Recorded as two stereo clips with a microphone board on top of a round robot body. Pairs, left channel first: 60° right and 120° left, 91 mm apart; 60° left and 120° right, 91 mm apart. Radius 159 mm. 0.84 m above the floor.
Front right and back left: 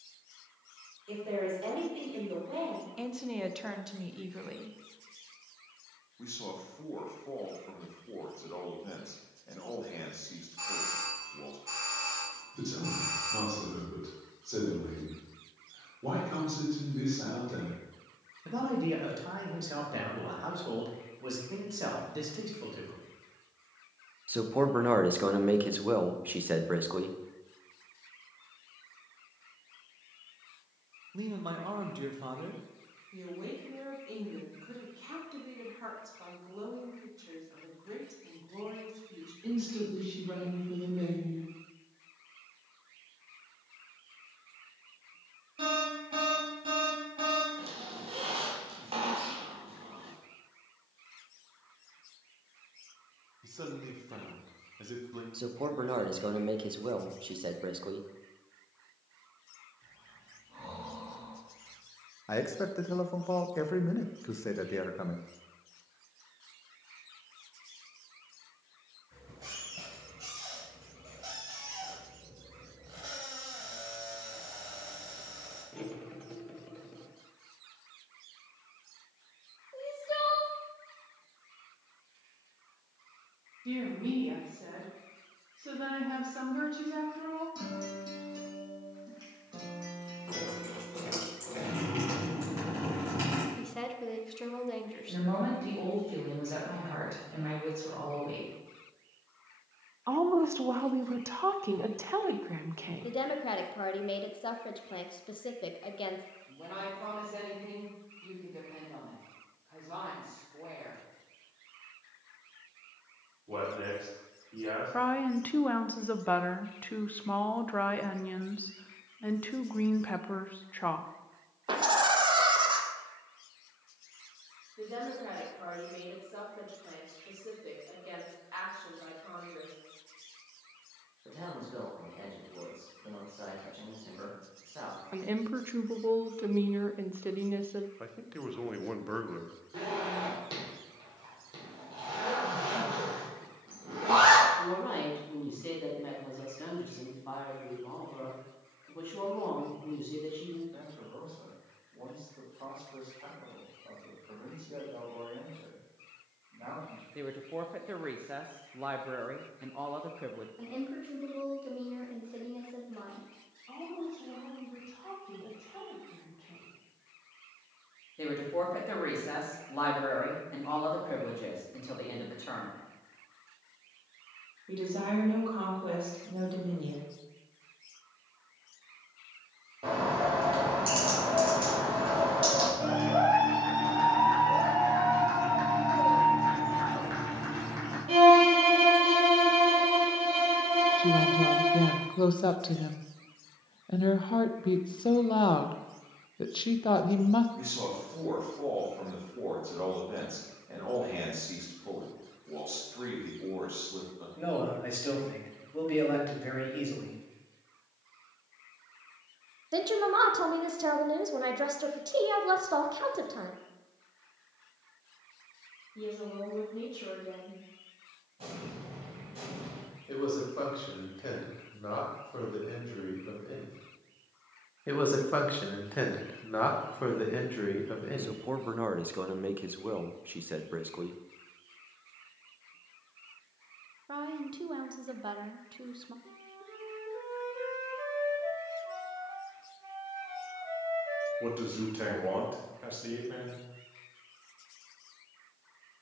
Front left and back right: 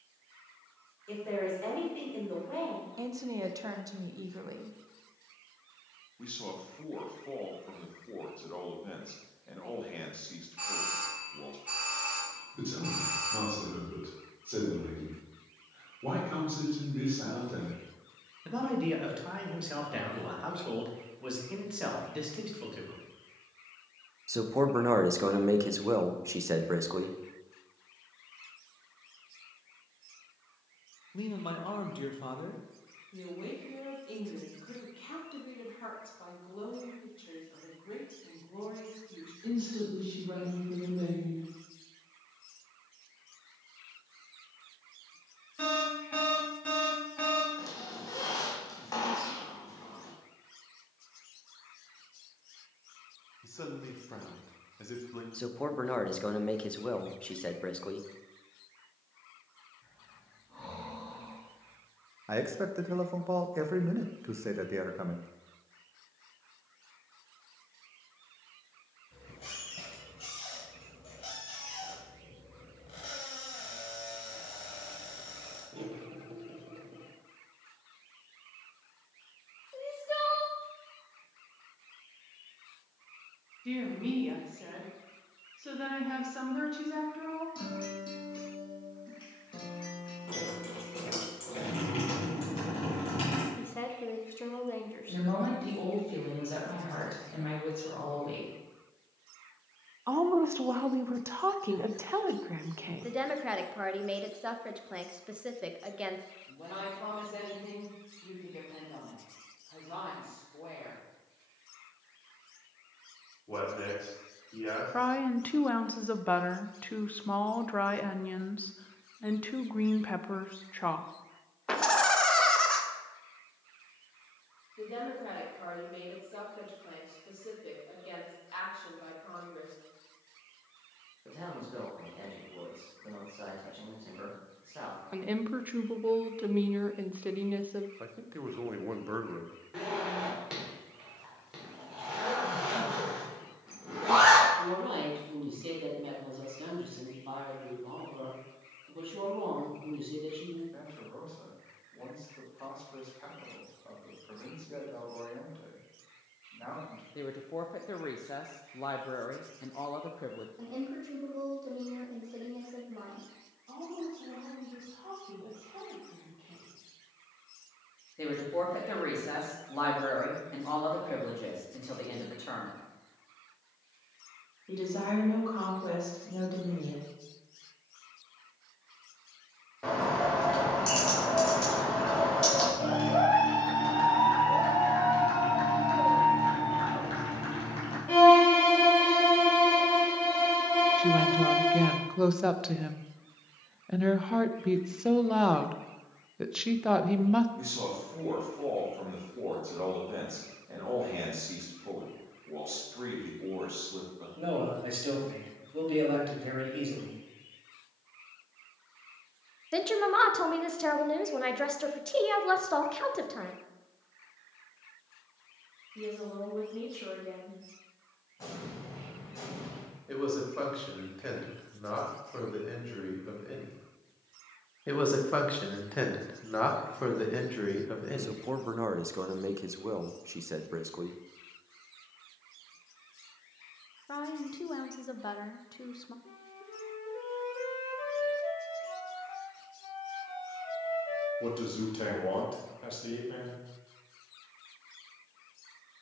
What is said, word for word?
Antonia turned to me eagerly. We saw four fall from the forts at all events, and all hands ceased pulling. Walter. "But, oh, Master Herbert," said the lady, "why comes it in this Saturday?" The idea of tying himself down to a household was in itself distasteful to him. "So poor Bernard is going to make his will," she said briskly. "Lean on my arm, dear father." The awakener of England could have captivated hearts by glowing pictures of a great and glorious future. Instantly she ran for the lane. He suddenly frowned, as if blinking. "So poor Bernard is going to make his will," she said briskly. "I expect a telephone call every minute to say that they are coming." "Please don't!" "Dear me," I said. "So then I have some virtues after all?" He said for the external dangers. In a moment, the old feeling was at my heart, and my wits were all awake. Almost while we were talking, a telegram came. The Democratic Party made its suffrage plan specific against... When I promise anything, you can depend on it, because I'm square. "What next?" he asked. "Fry in two ounces of butter, two small dry onions, and two green peppers chopped." The Democratic Party made its suffrage plan specific against action by Congress. "The town was built on the edge of the woods, the north side touching the timber, the south." An imperturbable demeanor and steadiness of... "I think there was only one burglar." "You were right when you said that Mademoiselle Stangerson fired the revolver, but you are wrong when you say that she..." "Santa Rosa, once the prosperous capital of the Provincia del Oriente, now..." "They were to forfeit their recess, library, and all other privileges." An imperturbable demeanor and steadiness of mind. Almost while we were talking, a telegram came. "They were to forfeit their recess, library, and all other privileges until the end of the term." "We desire no conquest, no dominion." She went on again, close up to him, and her heart beat so loud that she thought he must... "We saw four fall from the forts at all events, and all hands ceased pulling, whilst three of the oars slipped behind." "Noah, I still think, will be elected very easily." "Didn't your mama tell me this terrible news when I dressed her for tea? I've lost all count of time." He is alone with nature again. "It was a function intended not for the injury of any." "It was a function intended not for the injury of any." "So poor Bernard is going to make his will," she said briskly. "Fry in two ounces of butter, two small..." "What does Zutang want?" asked the ape man.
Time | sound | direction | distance
1.1 | a woman speaking | 125° left | 2.5 m
3.0 | a woman speaking | 155° right | 0.8 m
6.2 | a man speaking | 10° right | 1.3 m
10.6 | a doorbell | 165° left | 2 m
12.5 | a man speaking | 170° left | 2.5 m
18.4 | a man speaking | 160° left | 1.8 m
24.3 | a man speaking | 170° right | 0.6 m
31.1 | a man speaking | 85° left | 0.9 m
33.1 | a woman speaking | 75° left | 1.8 m
39.4 | a woman speaking | 155° right | 2.5 m
45.6 | an alarm | 135° left | 2.0 m
47.6 | a squeak | 115° left | 1.0 m
53.4 | a man speaking | 105° left | 1.2 m
55.3 | a man speaking | 140° left | 0.6 m
59.8 | breathing | 145° left | 3 m
62.3 | a man speaking | 85° right | 0.7 m
69.1 | a squeak | 70° left | 1.0 m
75.7 | cutlery clinking | 145° right | 0.9 m
79.7 | crying | 5° right | 0.8 m
83.7 | a woman speaking | 155° left | 2 m
87.5 | a guitar | 85° left | 1.8 m
90.3 | dripping | 60° left | 2.5 m
93.6 | a woman speaking | 20° left | 1.0 m
95.1 | a woman speaking | 60° left | 3.5 m
100.1 | a woman speaking | straight behind | 0.5 m
103.0 | a woman speaking | 40° right | 0.6 m
106.5 | a woman speaking | 60° left | 3.5 m
113.5 | a man speaking | 110° left | 2.5 m
114.9 | a woman speaking | straight ahead | 0.6 m
121.7 | laughter | 140° left | 1.1 m
124.8 | a woman speaking | 70° left | 2.5 m
131.2 | a man speaking | 175° left | 1.6 m
135.1 | a woman speaking | 175° left | 0.5 m
138.0 | a man speaking | 160° right | 0.8 m
139.7 | a zipper | 160° left | 1.9 m
144.6 | a woman speaking | 130° right | 1.9 m
150.7 | a man speaking | 140° left | 2.5 m
157.2 | a woman speaking | 55° left | 0.6 m
160.6 | a woman speaking | 165° right | 1.2 m
163.7 | a woman speaking | 130° right | 1.9 m
168.2 | a woman speaking | straight ahead | 1.7 m
174.7 | a woman speaking | 105° left | 1.8 m
179.8 | a bird | 140° left | 1.8 m
182.8 | a clap | 65° left | 1.8 m
188.1 | a violin | 130° left | 0.6 m
191.0 | a woman speaking | 35° right | 0.5 m
197.6 | a man speaking | straight behind | 2.0 m
204.4 | a man speaking | 130° right | 1.7 m
209.7 | a woman speaking | 140° left | 0.8 m
215.9 | a woman speaking | 25° right | 1.8 m
218.4 | an explosion | 120° left | 2.0 m
220.1 | a man speaking | 25° right | 1.6 m
224.9 | a man speaking | 5° right | 1.1 m
228.2 | a man speaking | 170° right | 0.5 m
234.1 | a woman speaking | 100° left | 0.6 m
236.2 | a flute | 70° left | 0.9 m
241.4 | a man speaking | 50° left | 1.7 m